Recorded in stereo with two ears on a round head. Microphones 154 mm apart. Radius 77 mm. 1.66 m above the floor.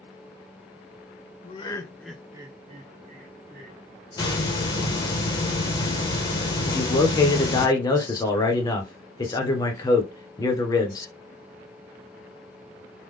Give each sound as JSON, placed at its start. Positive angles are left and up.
{"t": 1.4, "sound": "laughter", "side_deg": 30, "distance_m": 0.6}
{"t": 4.2, "sound": "a hiss", "side_deg": 20, "distance_m": 1.1}
{"t": 6.7, "sound": "a man speaking", "side_deg": 20, "distance_m": 1.0}